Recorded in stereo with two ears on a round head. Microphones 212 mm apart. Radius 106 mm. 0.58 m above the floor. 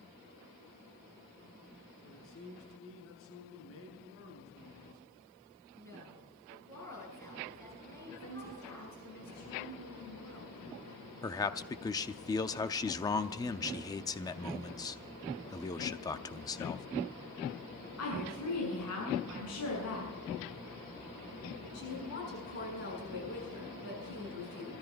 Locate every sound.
2.0 s a man speaking: 60° left (ahead or behind), 6.5 m
5.8 s a woman speaking: 15° left (ahead or behind), 6.5 m
8.1 s a woman speaking: 80° left, 8.5 m
11.2 s a man speaking: 15° left (ahead or behind), 0.6 m
18.0 s a woman speaking: 75° left (ahead or behind), 7 m
21.7 s a woman speaking: 45° left (ahead or behind), 7.5 m